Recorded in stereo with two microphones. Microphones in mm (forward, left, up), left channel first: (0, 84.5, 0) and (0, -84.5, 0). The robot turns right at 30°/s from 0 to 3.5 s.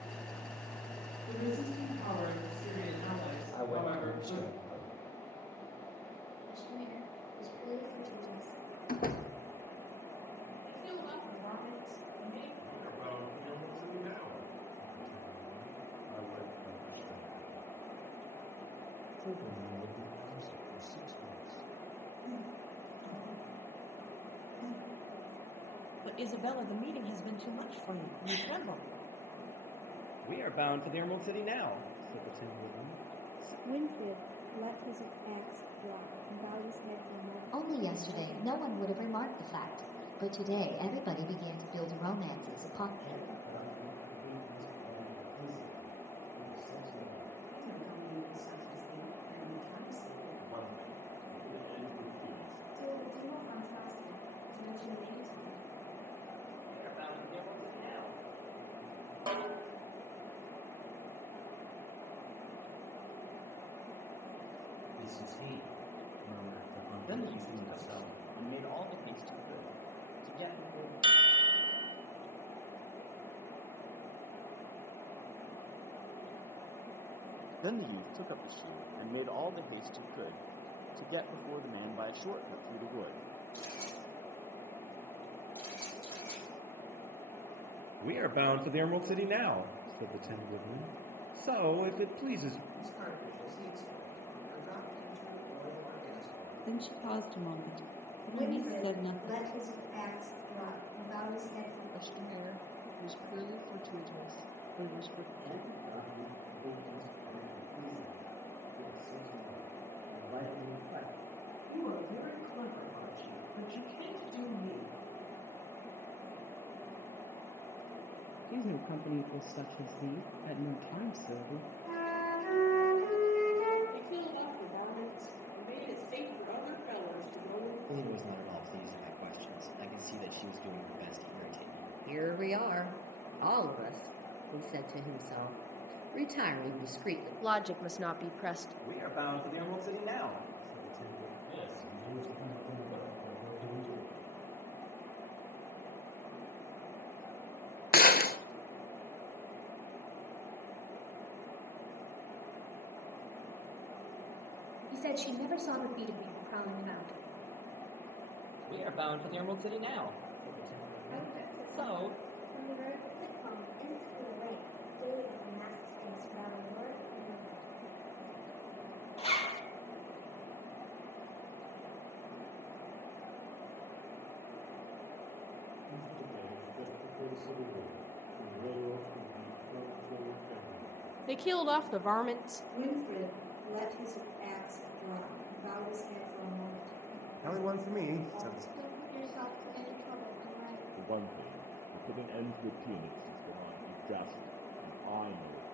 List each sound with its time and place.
1.3 s a woman speaking: 75° left, 3.5 m; by 4.5 s 145° left, 3.5 m
3.5 s a man speaking: 25° left (ahead or behind), 2 m
6.5 s a woman speaking: 25° left (ahead or behind), 7 m
8.9 s a door slam: 65° left (ahead or behind), 1.1 m
10.6 s a woman speaking: centre (ahead or behind), 7 m
12.6 s a man speaking: 25° right (ahead or behind), 6.5 m
16.1 s a man speaking: 15° left (ahead or behind), 2.5 m
19.2 s a man speaking: 20° right (ahead or behind), 1.7 m
22.2 s laughter: 55° left (ahead or behind), 3.5 m
26.1 s a woman speaking: 40° left (ahead or behind), 1.3 m
28.3 s a gasp: 45° right (ahead or behind), 0.9 m
30.2 s a man speaking: 60° left (ahead or behind), 0.9 m
33.6 s a woman speaking: 40° right (ahead or behind), 0.6 m
37.5 s a woman speaking: 25° left (ahead or behind), 1.5 m
43.0 s a man speaking: 50° left (ahead or behind), 5.5 m
47.5 s a woman speaking: centre (ahead or behind), 5.5 m
50.4 s a man speaking: 25° right (ahead or behind), 4 m
52.8 s a woman speaking: 25° left (ahead or behind), 7.5 m
56.6 s a man speaking: 10° right (ahead or behind), 6.5 m
59.3 s a snare drum: 25° right (ahead or behind), 3.5 m
65.0 s a man speaking: 20° left (ahead or behind), 5 m
67.1 s a man speaking: 25° left (ahead or behind), 1.7 m
71.0 s a chime: 30° right (ahead or behind), 0.6 m
77.6 s a man speaking: 25° right (ahead or behind), 0.5 m
83.5 s a camera shutter: 20° left (ahead or behind), 8.5 m
88.0 s a man speaking: 70° right (ahead or behind), 0.7 m
92.7 s a man speaking: 5° left (ahead or behind), 6 m
96.7 s a woman speaking: 35° left (ahead or behind), 1.1 m
98.3 s a woman speaking: 5° left (ahead or behind), 7.5 m
101.9 s a woman speaking: 25° right (ahead or behind), 0.9 m
105.4 s a man speaking: 30° right (ahead or behind), 2 m
111.7 s a woman speaking: 25° left (ahead or behind), 8.5 m
118.5 s a woman speaking: 55° left (ahead or behind), 0.7 m
121.8 s a flute: 5° left (ahead or behind), 4.5 m
123.9 s a woman speaking: 80° left, 3 m
127.9 s a man speaking: 55° right (ahead or behind), 1.1 m
132.1 s a woman speaking: 65° right (ahead or behind), 0.9 m
137.4 s a woman speaking: 5° right (ahead or behind), 0.7 m
138.8 s a man speaking: 20° left (ahead or behind), 2.5 m
141.5 s a man speaking: 40° left (ahead or behind), 6 m
147.9 s a gunshot: 70° left (ahead or behind), 0.5 m
154.9 s a woman speaking: 80° right, 1.5 m
158.7 s a man speaking: 35° right (ahead or behind), 1.4 m
161.1 s a woman speaking: 15° right (ahead or behind), 3 m
163.2 s a woman speaking: 20° left (ahead or behind), 4.5 m
169.2 s a zipper: 40° left (ahead or behind), 1.2 m
175.9 s a man speaking: 40° right (ahead or behind), 1.9 m
181.3 s a woman speaking: 5° left (ahead or behind), 0.6 m
182.7 s a woman speaking: 40° right (ahead or behind), 4 m
187.4 s a man speaking: 20° right (ahead or behind), 1.1 m
188.8 s a woman speaking: 30° right (ahead or behind), 2.5 m
191.0 s a man speaking: 60° right (ahead or behind), 0.5 m